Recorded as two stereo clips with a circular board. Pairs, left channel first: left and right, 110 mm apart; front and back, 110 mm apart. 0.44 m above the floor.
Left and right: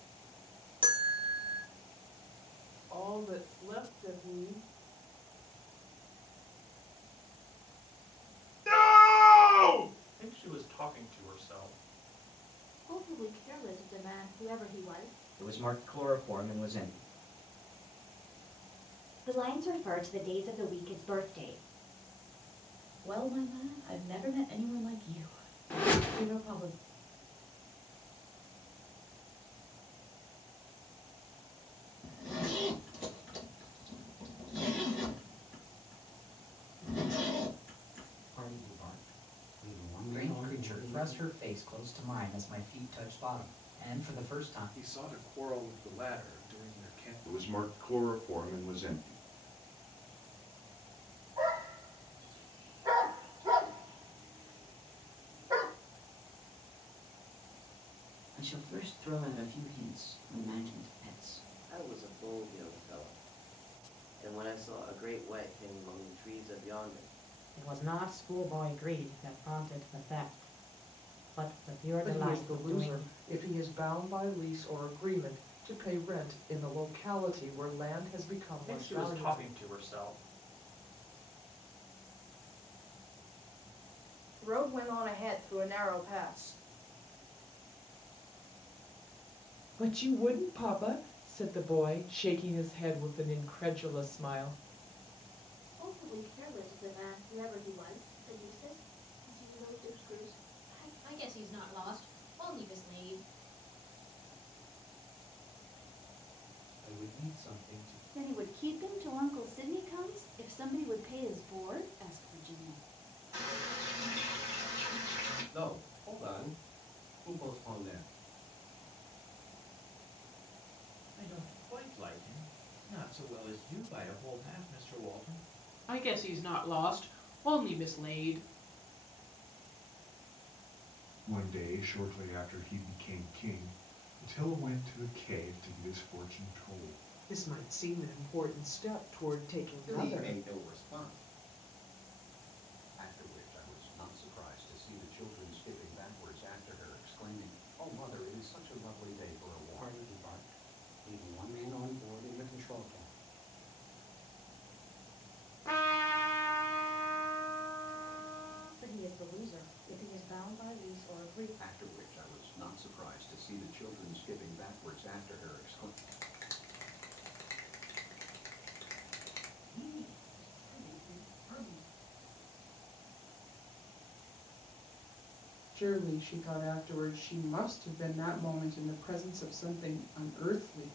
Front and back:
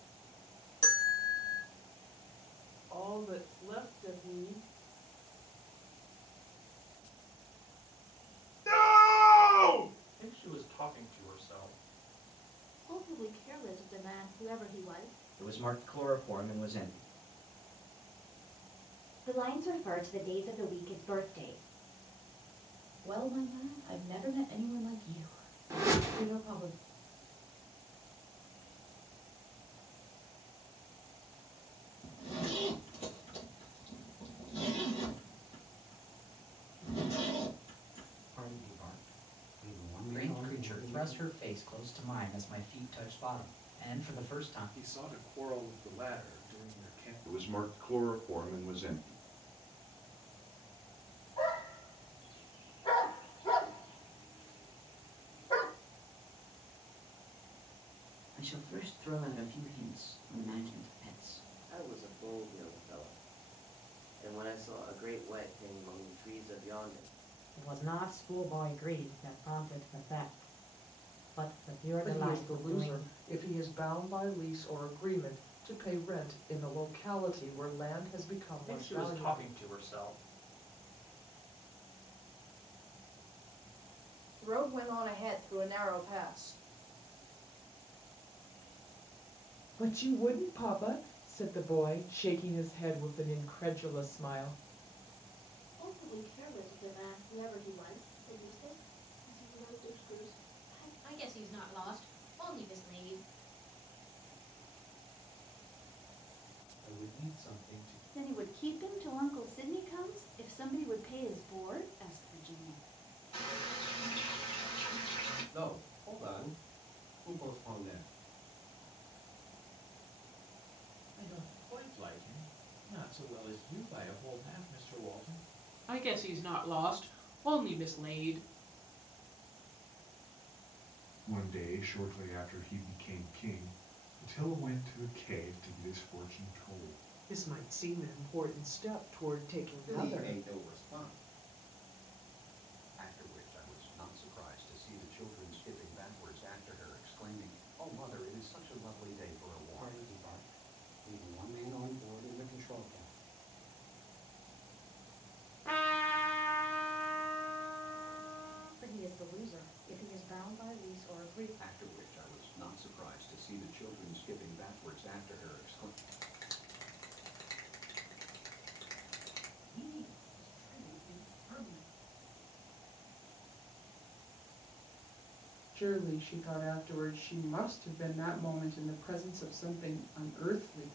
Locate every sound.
0.8 s a bell: 50° right, 0.6 m
2.9 s a woman speaking: 100° right, 1.1 m
8.7 s a scream: 15° left, 0.9 m
10.2 s a man speaking: 5° right, 1.8 m
12.9 s a woman speaking: 55° left, 0.7 m
15.4 s a man speaking: 50° right, 2 m
19.3 s a woman speaking: 10° left, 0.9 m
23.0 s a woman speaking: 165° right, 1.2 m
25.7 s a whoosh: 150° left, 0.8 m
32.0 s a zipper: 5° left, 1.9 m
38.3 s a man speaking: 105° left, 1.6 m
40.1 s a man speaking: 40° right, 1.8 m
44.8 s a man speaking: 160° right, 0.8 m
47.2 s a man speaking: 120° left, 1.5 m
51.4 s a dog barking: 35° right, 1.0 m
58.4 s a man speaking: 115° right, 1.2 m
61.7 s a man speaking: 160° right, 0.9 m
67.6 s a man speaking: straight ahead, 0.9 m
72.0 s a woman speaking: 45° right, 1.4 m
78.7 s a man speaking: 30° right, 1.2 m
84.4 s a woman speaking: 150° right, 1.0 m
89.8 s a woman speaking: 15° left, 0.8 m
95.8 s a woman speaking: 25° right, 1.7 m
101.0 s a woman speaking: 85° right, 1.3 m
106.8 s a man speaking: 30° right, 1.7 m
108.2 s a woman speaking: 55° right, 0.8 m
113.3 s a running tap: 30° right, 1.8 m
115.5 s a man speaking: 155° right, 1.4 m
121.2 s a man speaking: 160° right, 1.2 m
125.9 s a woman speaking: 135° left, 0.8 m
131.3 s a man speaking: 50° right, 1.8 m
137.3 s a woman speaking: 135° left, 0.9 m
139.9 s a man speaking: 165° left, 1.3 m
143.0 s a man speaking: 85° left, 1.5 m
149.8 s a man speaking: 175° right, 1.0 m
155.7 s a trumpet: 55° left, 0.6 m
158.8 s a woman speaking: 90° left, 1.0 m
161.6 s a man speaking: 40° left, 1.0 m
166.0 s a finger snap: 40° left, 0.6 m
169.6 s a man speaking: 105° left, 1.5 m
175.8 s a woman speaking: 55° left, 1.2 m